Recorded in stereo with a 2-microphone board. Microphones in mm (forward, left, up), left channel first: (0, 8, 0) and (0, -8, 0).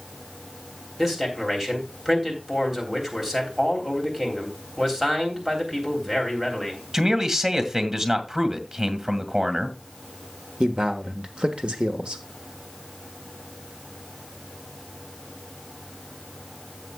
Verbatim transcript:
This declaration, printed forms of which were sent all over the kingdom, was signed by the people very readily. To merely say a thing does not prove it, came from the coroner. He bowed and clicked his heels.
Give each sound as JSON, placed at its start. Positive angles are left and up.
{"t": 1.0, "sound": "a man speaking", "side_deg": -20, "distance_m": 3.5}
{"t": 6.9, "sound": "a man speaking", "side_deg": -40, "distance_m": 2.0}
{"t": 10.6, "sound": "a man speaking", "side_deg": -80, "distance_m": 1.4}